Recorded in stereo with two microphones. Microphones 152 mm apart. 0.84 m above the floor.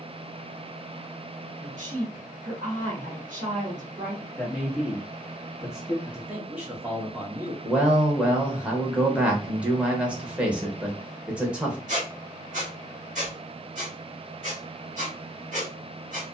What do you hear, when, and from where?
1.6 s a woman speaking: 55° right (ahead or behind), 1.2 m
4.4 s a man speaking: 5° right (ahead or behind), 1.5 m
6.0 s a man speaking: 10° right (ahead or behind), 0.7 m
7.6 s a man speaking: 5° right (ahead or behind), 0.7 m
11.9 s a squeak: 60° right (ahead or behind), 1.8 m